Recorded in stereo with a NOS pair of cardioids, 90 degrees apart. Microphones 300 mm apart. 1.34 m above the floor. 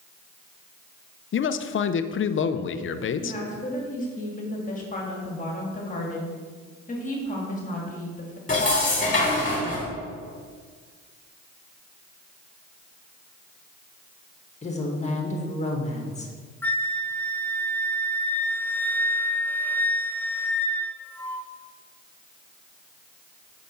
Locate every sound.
1.3 s a man speaking: 40° left, 0.7 m
3.2 s a woman speaking: 25° left, 2 m
8.5 s dishes clattering: 25° left, 2.5 m
14.6 s a woman speaking: 25° left, 2 m
16.6 s a flute: 5° left, 0.5 m